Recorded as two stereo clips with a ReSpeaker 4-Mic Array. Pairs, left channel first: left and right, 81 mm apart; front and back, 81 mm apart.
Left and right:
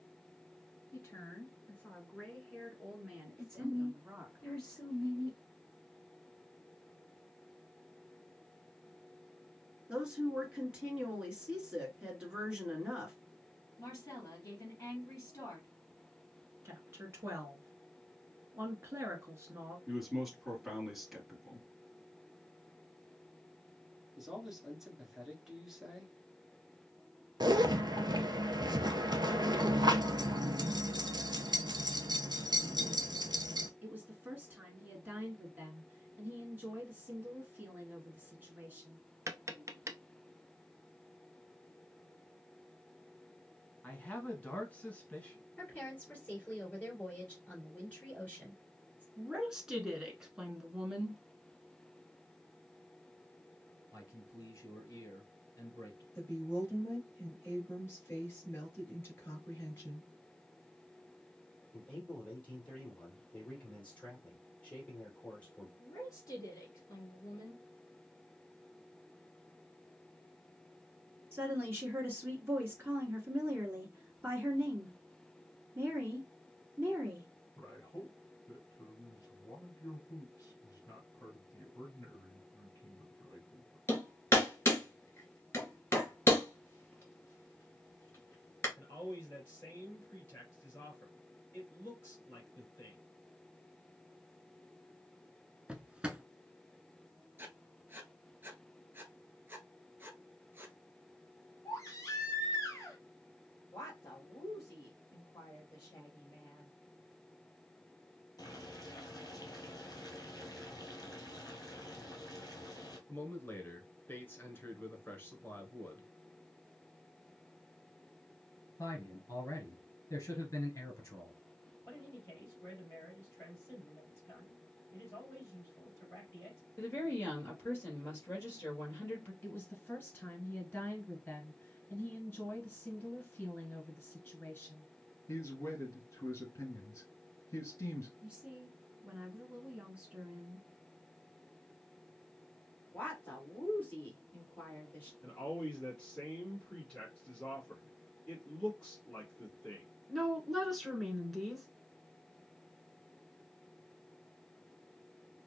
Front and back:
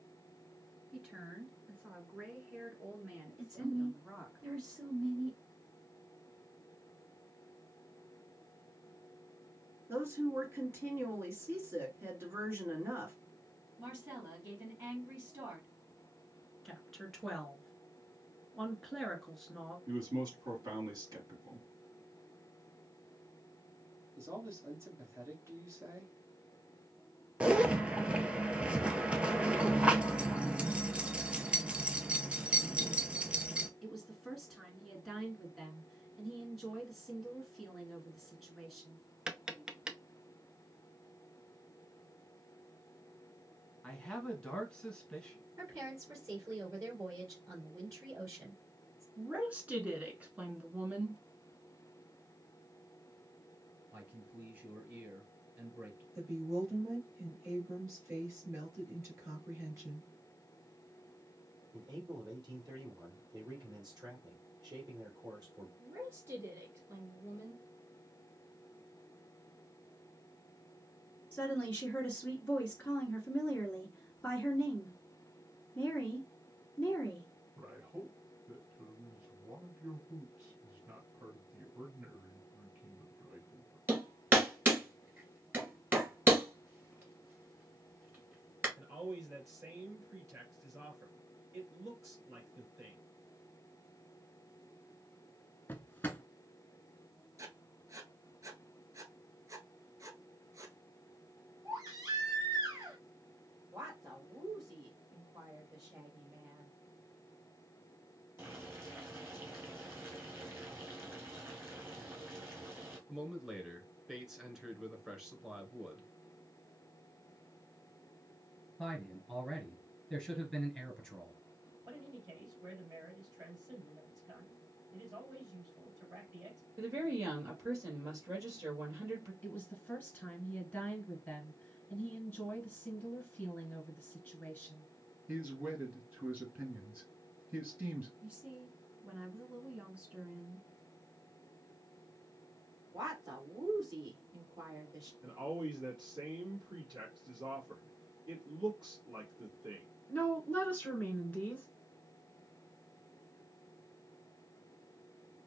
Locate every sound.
0.9 s a woman speaking: 120° left, 1.7 m; by 4.4 s 105° right, 1.5 m
3.4 s a woman speaking: 170° left, 2.5 m
9.9 s a woman speaking: 155° right, 1.6 m
13.8 s a woman speaking: 135° left, 3 m
16.6 s a woman speaking: 85° right, 1.2 m
19.9 s a man speaking: 175° right, 2.5 m
24.2 s a man speaking: 170° right, 1.5 m
27.4 s a zipper: 105° right, 0.5 m
33.8 s a woman speaking: 90° right, 1.5 m
39.3 s tapping: 105° right, 0.5 m
43.8 s a man speaking: 60° left, 1.4 m
45.6 s a woman speaking: 155° left, 2.5 m
49.2 s a woman speaking: 155° right, 1.0 m
53.9 s a man speaking: 125° left, 3 m
56.1 s a woman speaking: 140° left, 2.5 m
61.7 s a man speaking: 160° left, 2.5 m
65.8 s a woman speaking: 130° left, 3.5 m
71.3 s a woman speaking: 55° right, 1.2 m
77.5 s a man speaking: 135° left, 2.5 m
83.9 s hammering: 130° left, 1.7 m
88.8 s a man speaking: 145° left, 2.5 m
95.7 s a drawer: 30° right, 0.6 m
97.4 s writing: 145° right, 0.7 m
101.7 s a baby crying: 140° left, 2 m
103.7 s a woman speaking: 145° left, 2.5 m
108.4 s boiling: 125° left, 1.5 m
113.1 s a man speaking: 105° left, 1.2 m
118.8 s a man speaking: 100° left, 1.3 m
121.8 s a man speaking: 145° left, 3.5 m
126.8 s a woman speaking: 145° left, 2 m
129.4 s a woman speaking: 55° left, 1.2 m
135.3 s a man speaking: 125° left, 1.9 m
138.2 s a woman speaking: 135° right, 1.1 m
142.9 s a woman speaking: 155° left, 2.5 m
145.2 s a man speaking: 165° left, 3 m
150.1 s a woman speaking: 5° left, 1.1 m